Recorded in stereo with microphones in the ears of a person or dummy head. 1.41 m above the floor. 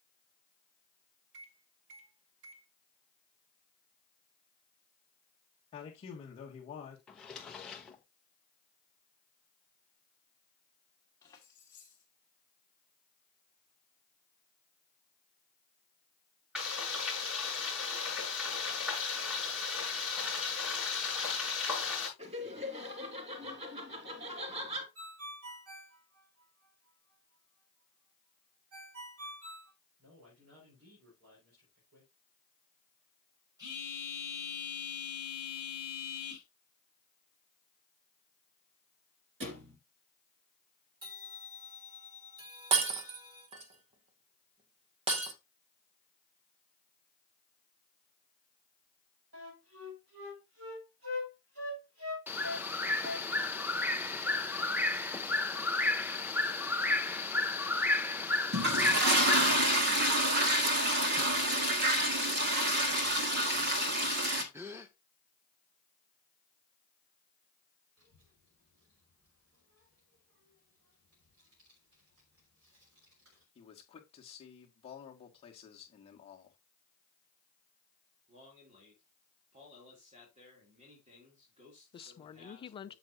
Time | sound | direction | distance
1.3 | a microwave | 65° right (ahead or behind) | 0.9 m
5.7 | a man speaking | 30° left (ahead or behind) | 1.5 m
7.1 | a drawer | 5° left (ahead or behind) | 0.7 m
11.2 | keys jangling | 20° left (ahead or behind) | 2.5 m
16.6 | frying | 5° right (ahead or behind) | 6.5 m
22.2 | laughter | 35° right (ahead or behind) | 2.5 m
24.9 | a ringtone | 80° right | 3.5 m
30.0 | a man speaking | 80° right | 5 m
33.6 | a phone buzzing | 20° right (ahead or behind) | 5.5 m
39.4 | a thud | 55° right (ahead or behind) | 2 m
41.0 | a bell | 20° right (ahead or behind) | 1.3 m
42.7 | breaking glass | 30° right (ahead or behind) | 0.7 m
49.3 | a flute | 80° right | 6 m
52.3 | a bird | 10° right (ahead or behind) | 0.7 m
58.5 | a toilet flushing | 55° right (ahead or behind) | 1.5 m
64.5 | a gasp | 10° right (ahead or behind) | 0.7 m
68.0 | a child speaking | 80° right | 3.5 m
73.5 | a man speaking | 30° left (ahead or behind) | 1.9 m
78.3 | a man speaking | 40° right (ahead or behind) | 3 m
81.9 | a woman speaking | 25° left (ahead or behind) | 0.6 m